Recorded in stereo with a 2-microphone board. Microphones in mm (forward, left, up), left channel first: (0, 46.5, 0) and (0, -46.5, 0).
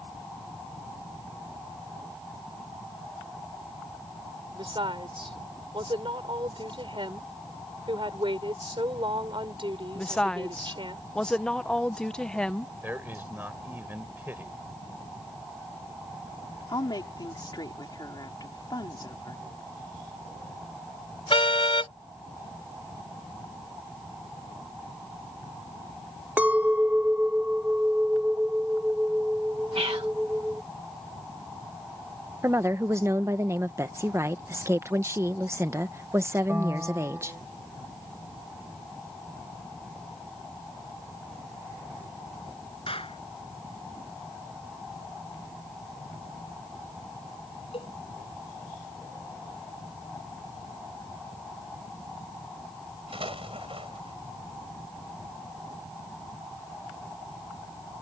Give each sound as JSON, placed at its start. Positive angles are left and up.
{"t": 4.5, "sound": "a woman speaking", "side_deg": -65}
{"t": 9.9, "sound": "a woman speaking", "side_deg": 10}
{"t": 12.8, "sound": "a man speaking", "side_deg": -20}
{"t": 16.7, "sound": "a woman speaking", "side_deg": 50}
{"t": 21.3, "sound": "a car horn", "side_deg": 70}
{"t": 26.4, "sound": "a clink", "side_deg": -20}
{"t": 29.8, "sound": "whispering", "side_deg": -80}
{"t": 32.4, "sound": "a woman speaking", "side_deg": -30}
{"t": 36.5, "sound": "a piano", "side_deg": -20}
{"t": 42.9, "sound": "a clap", "side_deg": 75}
{"t": 47.7, "sound": "a cowbell", "side_deg": 85}
{"t": 53.1, "sound": "an explosion", "side_deg": -90}